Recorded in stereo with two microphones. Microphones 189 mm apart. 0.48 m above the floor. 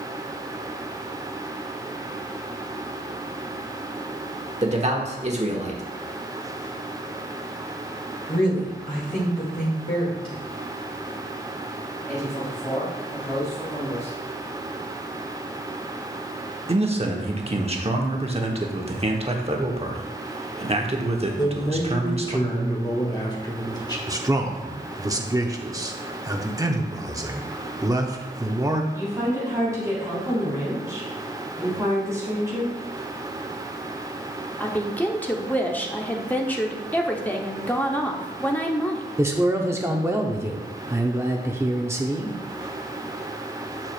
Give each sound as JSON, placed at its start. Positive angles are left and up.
{"t": 4.6, "sound": "a man speaking", "side_deg": -35, "distance_m": 1.1}
{"t": 8.3, "sound": "a woman speaking", "side_deg": 50, "distance_m": 1.7}
{"t": 12.1, "sound": "a man speaking", "side_deg": 10, "distance_m": 3.0}
{"t": 16.7, "sound": "a man speaking", "side_deg": -30, "distance_m": 0.9}
{"t": 21.4, "sound": "a man speaking", "side_deg": 20, "distance_m": 1.3}
{"t": 24.1, "sound": "a man speaking", "side_deg": -20, "distance_m": 0.7}
{"t": 28.9, "sound": "a woman speaking", "side_deg": -15, "distance_m": 3.5}
{"t": 34.6, "sound": "a woman speaking", "side_deg": 10, "distance_m": 0.8}
{"t": 39.2, "sound": "a man speaking", "side_deg": -15, "distance_m": 0.7}